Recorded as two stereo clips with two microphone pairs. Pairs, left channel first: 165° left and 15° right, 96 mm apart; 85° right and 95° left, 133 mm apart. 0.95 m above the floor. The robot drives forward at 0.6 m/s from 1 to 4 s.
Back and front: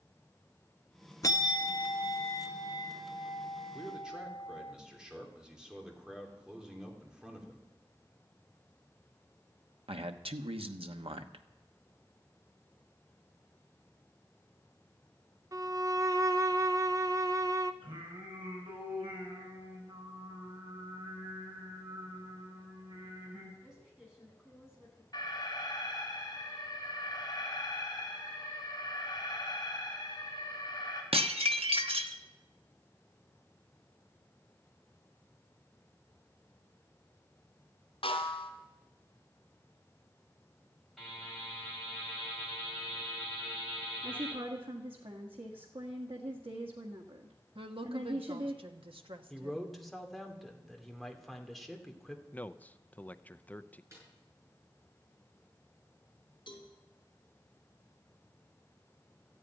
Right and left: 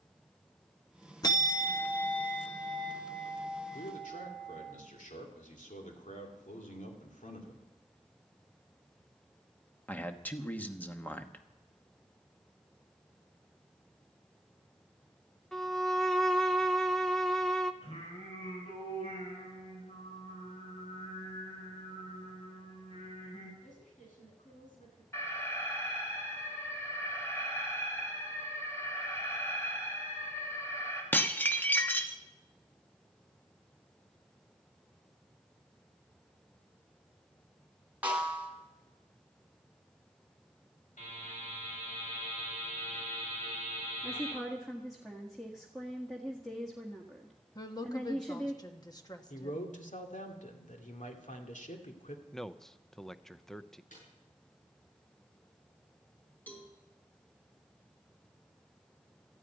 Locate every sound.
1.2 s a bell: 145° right, 0.8 m; by 4.7 s 170° right, 2.5 m
3.7 s a man speaking: 95° right, 3 m
9.9 s a man speaking: 10° right, 1.1 m
15.5 s a violin: straight ahead, 0.7 m
17.8 s singing: 45° right, 6 m
23.6 s a woman speaking: 95° right, 7.5 m
25.1 s an alarm: 150° right, 4 m
31.1 s dishes clattering: 10° right, 0.9 m
38.0 s a snare drum: 175° left, 3 m
41.0 s a buzzer: 105° right, 6.5 m
44.0 s a woman speaking: 5° left, 1.6 m
47.5 s a woman speaking: 25° right, 1.3 m
49.3 s a man speaking: 105° right, 2 m
52.3 s a man speaking: 165° right, 0.5 m
53.9 s a snare drum: 75° right, 6.5 m
56.5 s a cowbell: 160° right, 3.5 m